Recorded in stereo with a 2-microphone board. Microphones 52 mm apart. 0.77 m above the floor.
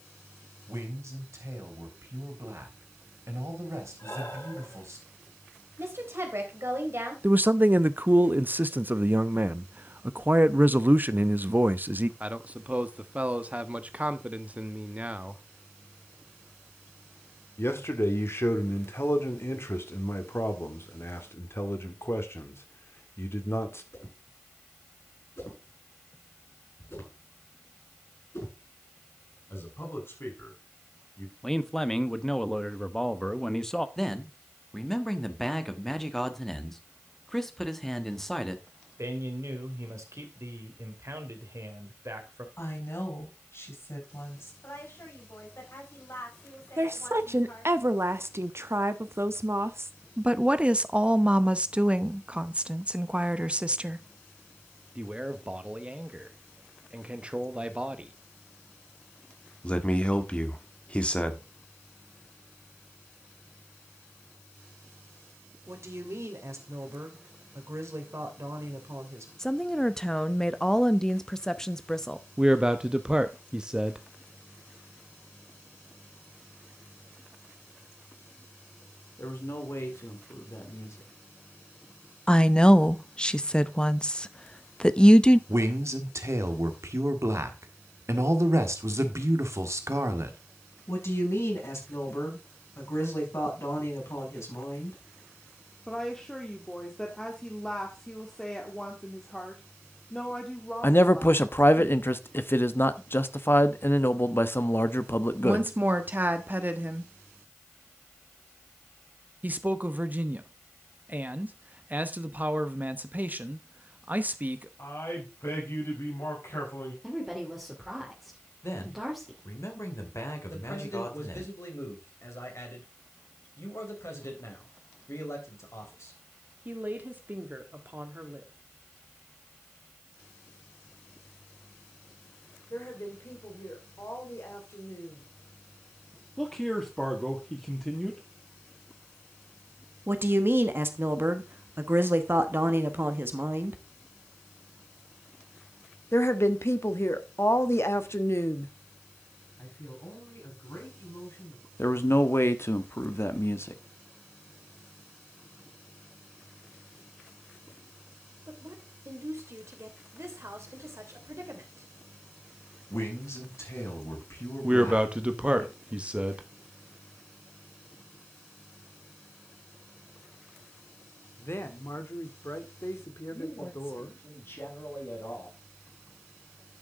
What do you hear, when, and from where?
0.7 s a man speaking: 75° right (ahead or behind), 3.5 m
4.0 s breathing: 85° left, 6.5 m
5.8 s a woman speaking: 55° right (ahead or behind), 3 m
7.2 s a man speaking: 40° right (ahead or behind), 0.5 m
12.2 s a man speaking: 30° right (ahead or behind), 0.9 m
17.6 s a man speaking: 60° left (ahead or behind), 1.7 m
23.9 s a whoosh: 60° left (ahead or behind), 6.5 m
29.5 s a man speaking: 55° left (ahead or behind), 4.5 m
31.4 s a man speaking: 10° left (ahead or behind), 0.8 m
34.0 s a man speaking: 5° left (ahead or behind), 1.3 m
39.0 s a man speaking: 80° right, 2.5 m
42.6 s a woman speaking: 60° left (ahead or behind), 5 m
44.6 s a woman speaking: 70° left (ahead or behind), 6 m
46.8 s a woman speaking: 60° right (ahead or behind), 0.8 m
50.2 s a woman speaking: 25° right (ahead or behind), 0.7 m
55.0 s a man speaking: 25° right (ahead or behind), 1.1 m
59.6 s a man speaking: 25° left (ahead or behind), 1.4 m
65.7 s a woman speaking: 70° right (ahead or behind), 2.5 m
69.4 s a woman speaking: 10° left (ahead or behind), 0.6 m
72.4 s a man speaking: 15° right (ahead or behind), 0.6 m
79.2 s a man speaking: 75° left (ahead or behind), 2 m
82.3 s a woman speaking: 20° left (ahead or behind), 0.6 m
85.5 s a man speaking: 70° right (ahead or behind), 1.6 m
90.9 s a woman speaking: 70° left (ahead or behind), 6 m
95.9 s a woman speaking: 10° left (ahead or behind), 1.5 m
100.8 s a man speaking: 50° left (ahead or behind), 0.8 m
105.4 s a woman speaking: 40° right (ahead or behind), 1.2 m
109.4 s a man speaking: 35° right (ahead or behind), 0.9 m
114.8 s a man speaking: 75° left (ahead or behind), 6 m
117.0 s a woman speaking: centre (ahead or behind), 2.5 m
118.6 s a man speaking: 75° left (ahead or behind), 2.5 m
120.5 s a man speaking: 75° left (ahead or behind), 4 m
126.7 s a woman speaking: 40° right (ahead or behind), 1.9 m
132.7 s a woman speaking: 65° left (ahead or behind), 3 m
136.4 s a man speaking: 10° left (ahead or behind), 1.8 m
140.1 s a woman speaking: 50° right (ahead or behind), 1.3 m
146.1 s a woman speaking: 60° left (ahead or behind), 1.1 m
149.6 s a man speaking: 80° left, 7 m
151.8 s a man speaking: 60° left (ahead or behind), 1.0 m
158.5 s a woman speaking: 70° right (ahead or behind), 3 m
162.9 s a man speaking: 80° left, 6.5 m
164.6 s a man speaking: 25° right (ahead or behind), 1.2 m
171.4 s a man speaking: 60° left (ahead or behind), 1.7 m
173.3 s a man speaking: 60° left (ahead or behind), 5 m